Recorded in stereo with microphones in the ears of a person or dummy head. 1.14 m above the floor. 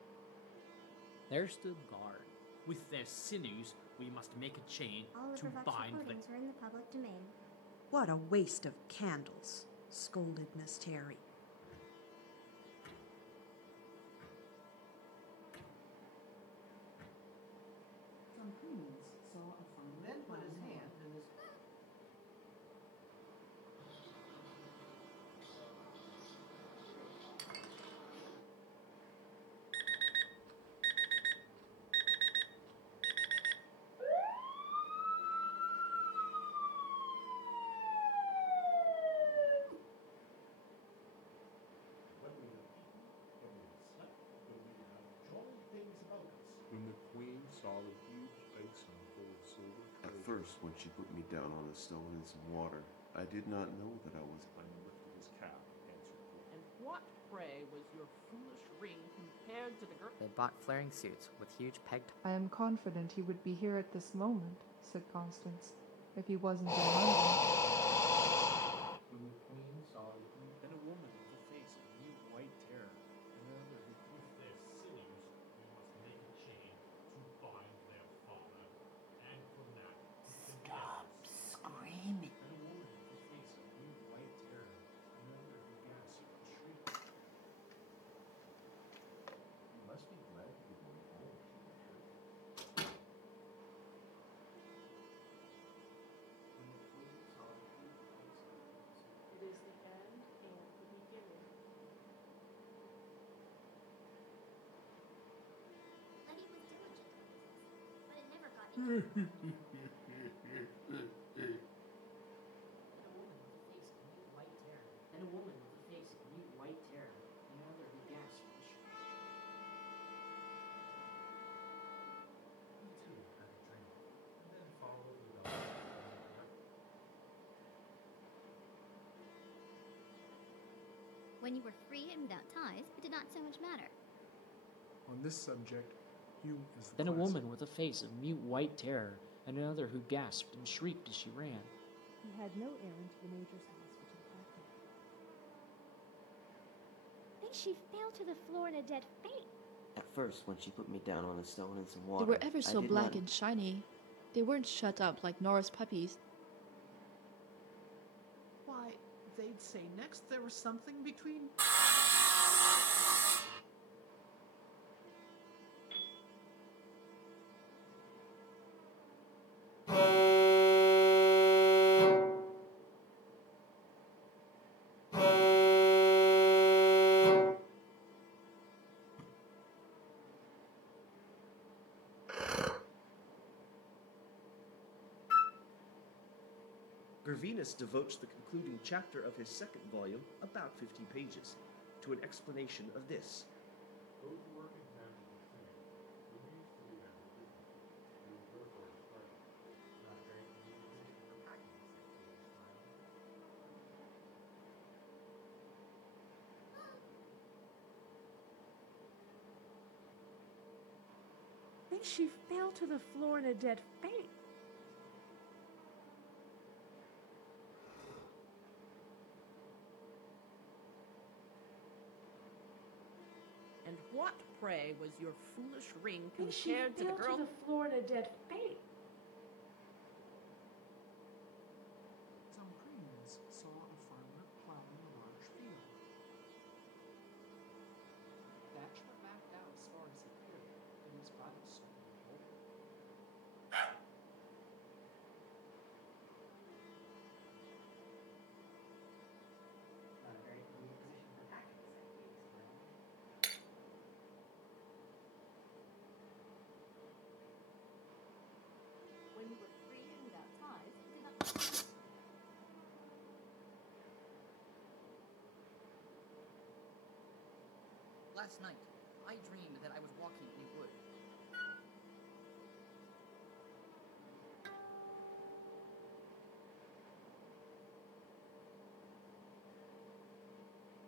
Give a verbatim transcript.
There stood guard. With their sinews, we must make a chain All to bind the... All are in the public domain. What a waste of candles, scolded Miss Terry. John Queens saw a fine then put his hand in his... When the queen saw the huge basin full of silver treasure. At first, when she put me down on a stone in some water, I did not know that I was... I lifted his cap, answered Queen. And what, pray, was your foolish ring compared to the girl? They bought flaring suits with huge pegged... I am confident he would be here at this moment, said Constance, if he wasn't in London. When the queen saw the huge... And a woman with a face of new white terror, and another who with their sinews, we must make a chain to bind their father, and from that stop screaming. And a woman with a face of new white terror, and another who began secret shrieks. You must be glad to be going home. When the queen saw the huge face of it is the end and the beginning. Letty was diligent, but it never got into And a woman with a face of new white terror. And a woman with a face of new white terror. And another who gasped and shrieked. He too had a drink, and then followed the dog. When you were free and without ties, it did not so much matter. On this subject, Hume is the Then classic. A woman with a face of mute white terror, and another who gasped and shrieked as she ran. He had no errand to the Major's house which impacted. Then she fell to the floor in a dead faint. At first, when she put me down on a stone in some water... They were ever so black not... and shiny. They weren't shut up like Nora's puppies. Why, they'd say next there was something between... Gervinus devotes the concluding chapter of his second volume, about fifty pages, to an explanation of this. Those who work in tandem with singing, who needs to do that with who therefore started. Not very easy position for practicing sexual smile. Then she fell to the floor in a dead faint. And what, pray, was your foolish ring compared to the girl... to the floor in a dead faint. Some Queens saw a farmer plowing a large field. Thatcher backed out as far as he could, and his body suddenly opened. Not a very convenient position for packing this activity. When you were free and without ties, you did not... Last night, I dreamed that I was walking in a wood.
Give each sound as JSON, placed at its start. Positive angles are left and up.
{"t": 1.3, "sound": "a man speaking", "side_deg": 30, "distance_m": 0.6}
{"t": 2.7, "sound": "a man speaking", "side_deg": 65, "distance_m": 1.3}
{"t": 5.1, "sound": "a woman speaking", "side_deg": -70, "distance_m": 2.5}
{"t": 7.9, "sound": "a woman speaking", "side_deg": 70, "distance_m": 1.0}
{"t": 11.6, "sound": "a cupboard door", "side_deg": 55, "distance_m": 8.5}
{"t": 18.3, "sound": "a woman speaking", "side_deg": 40, "distance_m": 2.5}
{"t": 19.9, "sound": "a man speaking", "side_deg": -5, "distance_m": 7.0}
{"t": 21.4, "sound": "a squeak", "side_deg": 35, "distance_m": 1.7}
{"t": 23.8, "sound": "a bird", "side_deg": 5, "distance_m": 7.0}
{"t": 27.4, "sound": "dishes clattering", "side_deg": -80, "distance_m": 2.5}
{"t": 29.7, "sound": "an alarm clock", "side_deg": -35, "distance_m": 0.8}
{"t": 34.0, "sound": "a siren", "side_deg": -10, "distance_m": 6.5}
{"t": 39.7, "sound": "a cat meowing", "side_deg": -70, "distance_m": 2.5}
{"t": 42.1, "sound": "a man speaking", "side_deg": 45, "distance_m": 5.5}
{"t": 46.7, "sound": "a man speaking", "side_deg": 45, "distance_m": 2.0}
{"t": 50.0, "sound": "a man speaking", "side_deg": 45, "distance_m": 1.5}
{"t": 54.6, "sound": "a man speaking", "side_deg": -50, "distance_m": 1.8}
{"t": 56.5, "sound": "a woman speaking", "side_deg": -5, "distance_m": 1.3}
{"t": 60.2, "sound": "a man speaking", "side_deg": 75, "distance_m": 0.6}
{"t": 62.2, "sound": "a woman speaking", "side_deg": -20, "distance_m": 0.8}
{"t": 66.7, "sound": "breathing", "side_deg": 15, "distance_m": 0.7}
{"t": 69.1, "sound": "a man speaking", "side_deg": 5, "distance_m": 5.0}
{"t": 70.6, "sound": "a man speaking", "side_deg": -45, "distance_m": 2.0}
{"t": 74.1, "sound": "a man speaking", "side_deg": 25, "distance_m": 9.5}
{"t": 80.2, "sound": "whispering", "side_deg": -10, "distance_m": 1.3}
{"t": 82.4, "sound": "a man speaking", "side_deg": 50, "distance_m": 6.0}
{"t": 86.9, "sound": "a camera shutter", "side_deg": 15, "distance_m": 1.6}
{"t": 89.7, "sound": "a man speaking", "side_deg": 0, "distance_m": 7.0}
{"t": 92.6, "sound": "a door slam", "side_deg": 15, "distance_m": 10.0}
{"t": 96.6, "sound": "a man speaking", "side_deg": 10, "distance_m": 10.0}
{"t": 99.3, "sound": "a woman speaking", "side_deg": 15, "distance_m": 3.5}
{"t": 106.2, "sound": "a woman speaking", "side_deg": -65, "distance_m": 3.5}
{"t": 108.8, "sound": "laughter", "side_deg": 30, "distance_m": 1.2}
{"t": 113.0, "sound": "a man speaking", "side_deg": -80, "distance_m": 7.0}
{"t": 115.1, "sound": "a man speaking", "side_deg": 5, "distance_m": 8.5}
{"t": 118.8, "sound": "a trumpet", "side_deg": 50, "distance_m": 7.5}
{"t": 122.8, "sound": "a man speaking", "side_deg": 55, "distance_m": 6.5}
{"t": 125.4, "sound": "a gunshot", "side_deg": 5, "distance_m": 2.5}
{"t": 131.4, "sound": "a woman speaking", "side_deg": 50, "distance_m": 0.6}
{"t": 135.1, "sound": "a man speaking", "side_deg": 65, "distance_m": 1.4}
{"t": 137.0, "sound": "a man speaking", "side_deg": 25, "distance_m": 1.0}
{"t": 142.2, "sound": "a woman speaking", "side_deg": -15, "distance_m": 1.0}
{"t": 147.4, "sound": "a woman speaking", "side_deg": -40, "distance_m": 0.7}
{"t": 150.0, "sound": "a man speaking", "side_deg": 25, "distance_m": 1.3}
{"t": 152.2, "sound": "a woman speaking", "side_deg": -35, "distance_m": 0.7}
{"t": 158.7, "sound": "a woman speaking", "side_deg": -55, "distance_m": 1.6}
{"t": 161.6, "sound": "sawing", "side_deg": -15, "distance_m": 0.6}
{"t": 165.9, "sound": "a piano", "side_deg": 30, "distance_m": 7.5}
{"t": 169.9, "sound": "an alarm", "side_deg": 15, "distance_m": 3.0}
{"t": 179.2, "sound": "a thud", "side_deg": 5, "distance_m": 4.5}
{"t": 182.3, "sound": "breathing", "side_deg": -5, "distance_m": 0.8}
{"t": 185.3, "sound": "a flute", "side_deg": 65, "distance_m": 0.6}
{"t": 187.2, "sound": "a man speaking", "side_deg": 50, "distance_m": 1.8}
{"t": 194.2, "sound": "a man speaking", "side_deg": -10, "distance_m": 5.0}
{"t": 200.0, "sound": "a man speaking", "side_deg": -70, "distance_m": 6.5}
{"t": 206.7, "sound": "a squeak", "side_deg": 50, "distance_m": 7.0}
{"t": 211.9, "sound": "a woman speaking", "side_deg": -55, "distance_m": 0.7}
{"t": 217.7, "sound": "breathing", "side_deg": 30, "distance_m": 7.5}
{"t": 223.8, "sound": "a woman speaking", "side_deg": -45, "distance_m": 0.9}
{"t": 226.4, "sound": "a woman speaking", "side_deg": -50, "distance_m": 4.5}
{"t": 232.5, "sound": "a woman speaking", "side_deg": 75, "distance_m": 2.0}
{"t": 238.7, "sound": "a woman speaking", "side_deg": -30, "distance_m": 3.5}
{"t": 243.7, "sound": "a dog barking", "side_deg": -70, "distance_m": 2.5}
{"t": 250.2, "sound": "a man speaking", "side_deg": 40, "distance_m": 9.0}
{"t": 253.4, "sound": "breaking glass", "side_deg": -20, "distance_m": 2.5}
{"t": 259.3, "sound": "a woman speaking", "side_deg": 10, "distance_m": 3.0}
{"t": 261.4, "sound": "writing", "side_deg": 0, "distance_m": 1.3}
{"t": 268.3, "sound": "a man speaking", "side_deg": -75, "distance_m": 1.5}
{"t": 271.5, "sound": "a flute", "side_deg": -80, "distance_m": 5.5}
{"t": 274.6, "sound": "a guitar", "side_deg": -60, "distance_m": 4.0}